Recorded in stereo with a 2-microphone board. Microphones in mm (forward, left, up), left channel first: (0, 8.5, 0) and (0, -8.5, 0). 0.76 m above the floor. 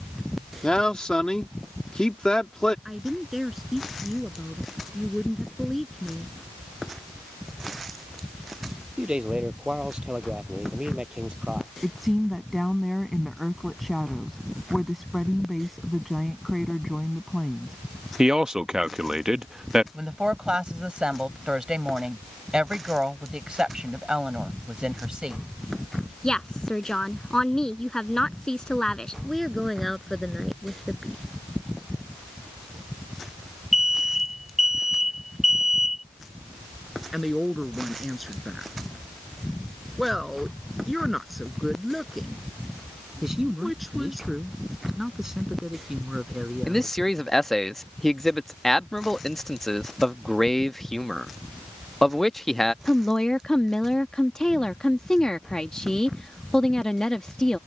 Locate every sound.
0.6 s a man speaking: 60° left (ahead or behind)
2.9 s a woman speaking: 10° right (ahead or behind)
9.0 s a man speaking: 90° right
11.8 s a woman speaking: centre (ahead or behind)
18.2 s a man speaking: 45° right (ahead or behind)
19.9 s a woman speaking: 65° right (ahead or behind)
26.2 s a woman speaking: 45° left (ahead or behind)
29.2 s a woman speaking: 10° left (ahead or behind)
33.7 s an alarm: 15° right (ahead or behind)
37.1 s a woman speaking: centre (ahead or behind)
43.2 s a man speaking: 30° right (ahead or behind)
46.7 s a man speaking: 25° left (ahead or behind)
52.8 s a woman speaking: 55° left (ahead or behind)